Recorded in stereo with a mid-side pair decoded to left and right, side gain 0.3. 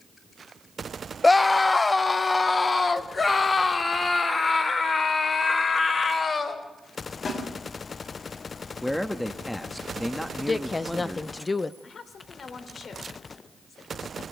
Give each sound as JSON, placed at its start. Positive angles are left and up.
{"t": 1.2, "sound": "a scream", "azimuth_deg": 30, "distance_m": 1.1}
{"t": 7.2, "sound": "a snare drum", "azimuth_deg": 65, "distance_m": 6.5}
{"t": 8.8, "sound": "a man speaking", "azimuth_deg": 15, "distance_m": 1.2}
{"t": 10.5, "sound": "a woman speaking", "azimuth_deg": 40, "distance_m": 0.9}
{"t": 11.8, "sound": "a woman speaking", "azimuth_deg": 70, "distance_m": 3.0}